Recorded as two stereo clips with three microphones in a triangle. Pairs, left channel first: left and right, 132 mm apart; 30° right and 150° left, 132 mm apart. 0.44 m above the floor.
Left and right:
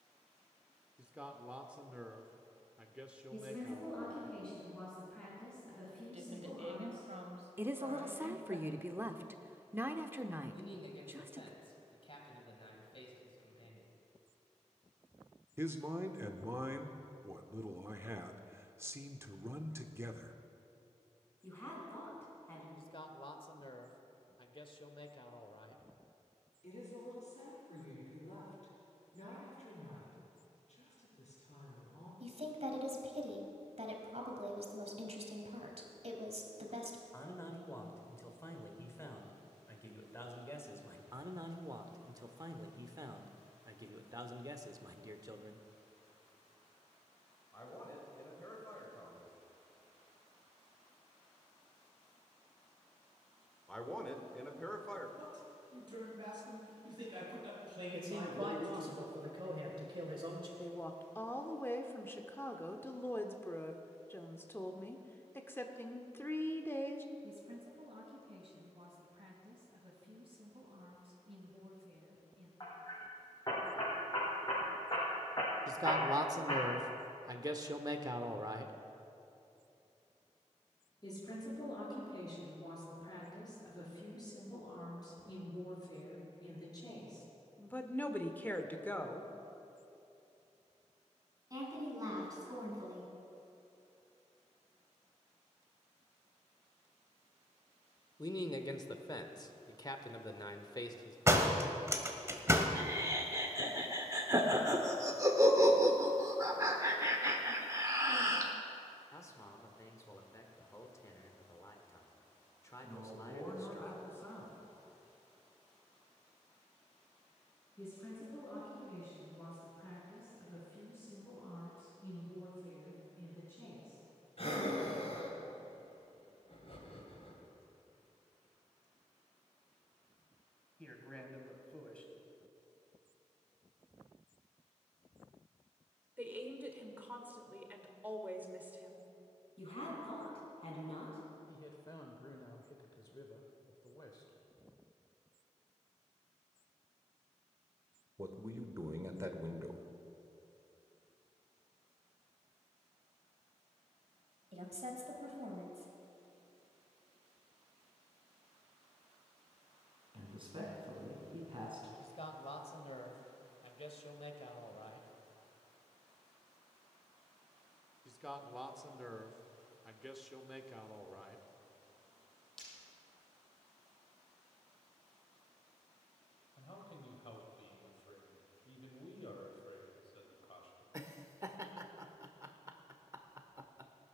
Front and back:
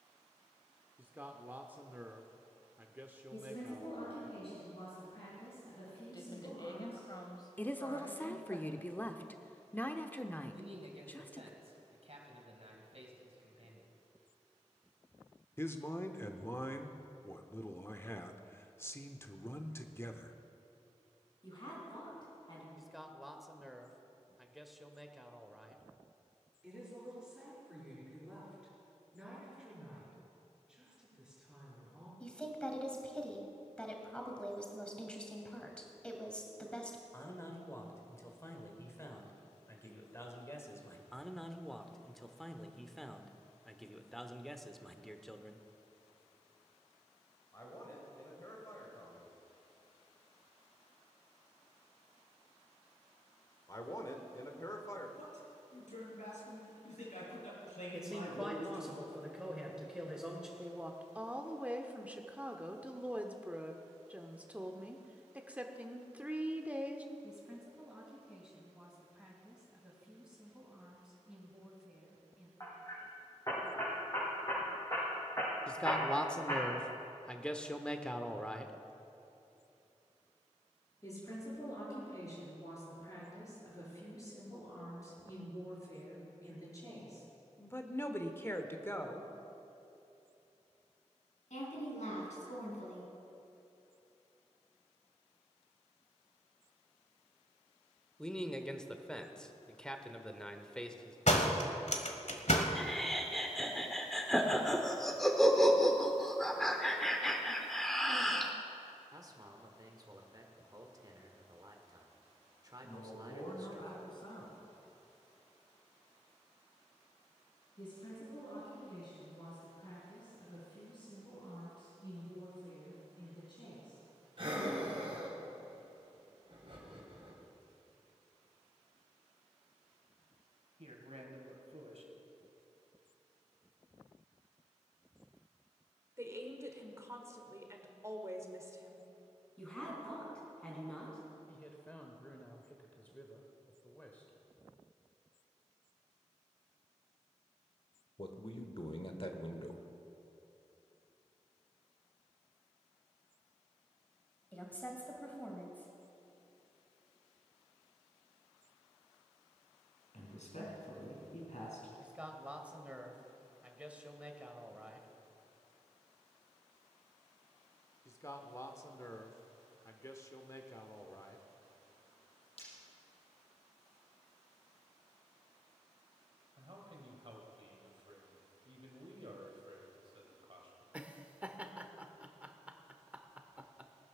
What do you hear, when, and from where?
1.0 s a man speaking: 160° right, 0.8 m
3.3 s a woman speaking: 10° left, 5.5 m
6.1 s a woman speaking: 85° right, 2.5 m
7.6 s a woman speaking: 70° right, 0.7 m
10.5 s a man speaking: 125° left, 3 m
15.6 s a man speaking: 60° right, 0.9 m
21.4 s a woman speaking: 20° left, 4.5 m
22.8 s a man speaking: 60° left, 1.2 m
26.6 s a woman speaking: 65° left, 5.5 m
32.2 s a woman speaking: 110° right, 2.5 m
37.1 s a man speaking: 30° left, 1.7 m
41.1 s a man speaking: 115° right, 1.0 m
47.5 s a man speaking: 25° left, 2 m
53.7 s a man speaking: 10° left, 1.4 m
55.2 s a man speaking: 35° right, 6 m
57.9 s a man speaking: 130° right, 1.7 m
60.6 s a woman speaking: 100° left, 1.0 m
67.2 s a woman speaking: 130° right, 3 m
72.6 s hammering: 30° left, 5 m
75.7 s a man speaking: 105° right, 0.9 m
81.0 s a woman speaking: 30° left, 6.5 m
87.6 s a woman speaking: 25° left, 1.1 m
91.5 s a woman speaking: 30° right, 4.5 m
98.2 s a man speaking: 50° left, 1.0 m
101.3 s a door slam: 25° right, 1.4 m
102.8 s laughter: 115° right, 1.1 m
109.1 s a man speaking: 130° left, 1.5 m
112.8 s a man speaking: 20° left, 4 m
117.8 s a woman speaking: 20° left, 5.5 m
124.4 s breathing: 110° left, 3 m
130.8 s a man speaking: 170° left, 2.5 m
136.2 s a woman speaking: 160° right, 1.7 m
139.6 s a woman speaking: 50° left, 4 m
141.5 s a man speaking: 40° left, 1.2 m
148.2 s a man speaking: 35° right, 1.2 m
154.5 s a woman speaking: 105° right, 3 m
160.1 s a man speaking: 45° right, 4 m
162.0 s a man speaking: 70° left, 1.6 m
168.1 s a man speaking: 5° right, 1.1 m
172.6 s breaking glass: 5° left, 5.5 m
176.6 s a man speaking: 115° left, 2.5 m
180.9 s laughter: 140° right, 1.1 m